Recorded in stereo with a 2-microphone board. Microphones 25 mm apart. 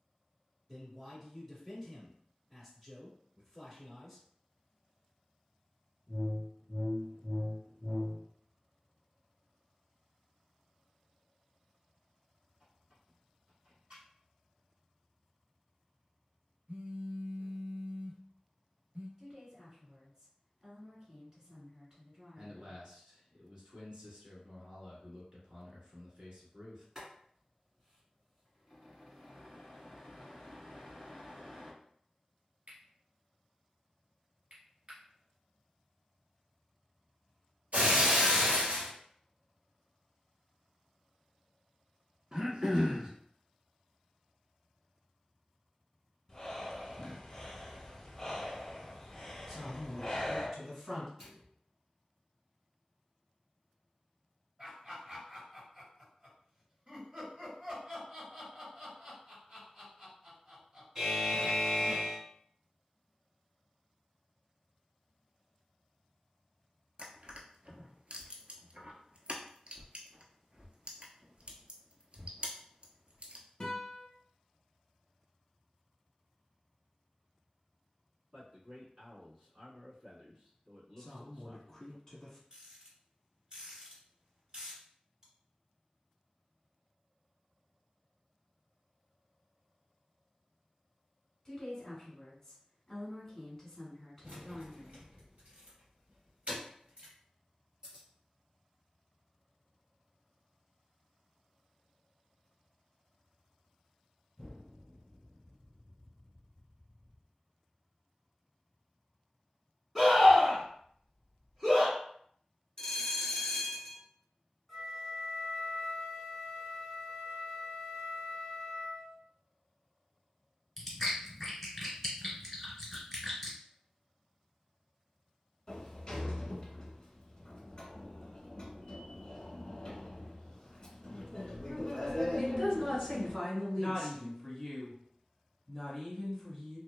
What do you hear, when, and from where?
0.7 s a man speaking: 10° right (ahead or behind), 1.3 m
6.1 s a whoosh: 40° right (ahead or behind), 0.9 m
12.6 s a squeak: 40° right (ahead or behind), 1.4 m
16.7 s a phone buzzing: 60° right (ahead or behind), 0.7 m
19.2 s a woman speaking: 25° right (ahead or behind), 1.8 m
22.4 s a man speaking: 40° right (ahead or behind), 1.4 m
26.9 s boiling: 15° right (ahead or behind), 1.8 m
32.7 s cutlery clinking: 45° right (ahead or behind), 1.4 m
37.7 s breaking glass: 65° right (ahead or behind), 1.4 m
42.3 s throat clearing: 25° right (ahead or behind), 0.7 m
46.3 s breathing: 20° left (ahead or behind), 0.8 m
49.5 s a man speaking: 5° left (ahead or behind), 1.6 m
51.2 s a microwave: 25° right (ahead or behind), 1.4 m
54.6 s laughter: 40° right (ahead or behind), 1.8 m
61.0 s a buzzer: 20° right (ahead or behind), 1.8 m
67.0 s crushing: 45° right (ahead or behind), 0.5 m
73.6 s a guitar: 30° left (ahead or behind), 0.8 m
78.3 s a man speaking: 35° right (ahead or behind), 1.3 m
81.0 s a man speaking: 20° left (ahead or behind), 1.1 m
82.5 s a rattle: 35° right (ahead or behind), 1.4 m
85.2 s chewing: 25° right (ahead or behind), 2.0 m
91.5 s a woman speaking: 15° left (ahead or behind), 1.1 m
94.2 s keys jangling: 50° right (ahead or behind), 1.7 m
97.8 s scissors: 35° right (ahead or behind), 1.4 m
104.4 s an explosion: 5° right (ahead or behind), 1.5 m
110.0 s a scream: 25° right (ahead or behind), 1.5 m
112.8 s a bell: 25° left (ahead or behind), 0.6 m
114.7 s a flute: 5° right (ahead or behind), 0.8 m
120.8 s chewing: centre (ahead or behind), 1.1 m
125.7 s a sliding door: 30° left (ahead or behind), 0.7 m
132.4 s a woman speaking: 25° right (ahead or behind), 1.4 m
133.8 s a woman speaking: 15° left (ahead or behind), 1.1 m